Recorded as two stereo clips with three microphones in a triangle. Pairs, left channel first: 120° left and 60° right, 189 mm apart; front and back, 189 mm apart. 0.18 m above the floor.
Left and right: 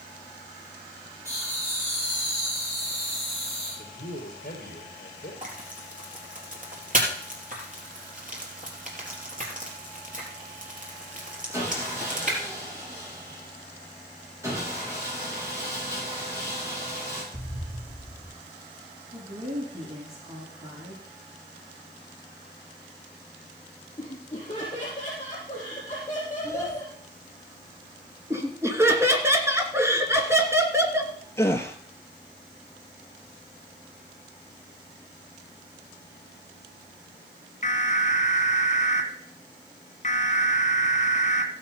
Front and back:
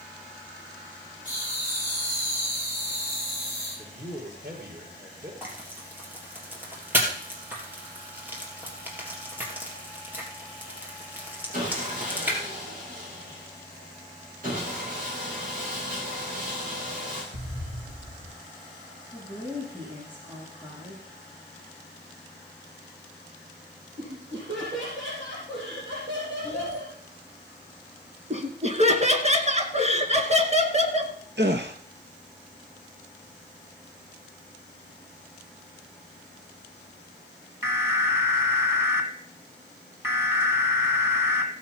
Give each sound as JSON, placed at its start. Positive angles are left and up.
{"t": 1.2, "sound": "laughter", "azimuth_deg": -135, "distance_m": 3.5}
{"t": 3.8, "sound": "a man speaking", "azimuth_deg": 155, "distance_m": 4.0}
{"t": 5.4, "sound": "frying", "azimuth_deg": -100, "distance_m": 3.5}
{"t": 11.5, "sound": "sawing", "azimuth_deg": -135, "distance_m": 8.0}
{"t": 17.3, "sound": "an explosion", "azimuth_deg": -160, "distance_m": 4.5}
{"t": 19.1, "sound": "a woman speaking", "azimuth_deg": -115, "distance_m": 6.0}
{"t": 24.0, "sound": "laughter", "azimuth_deg": 180, "distance_m": 5.5}
{"t": 26.4, "sound": "a child speaking", "azimuth_deg": 55, "distance_m": 0.9}
{"t": 28.3, "sound": "laughter", "azimuth_deg": -135, "distance_m": 2.5}
{"t": 31.4, "sound": "a gasp", "azimuth_deg": -165, "distance_m": 1.4}
{"t": 37.6, "sound": "an alarm", "azimuth_deg": 110, "distance_m": 1.7}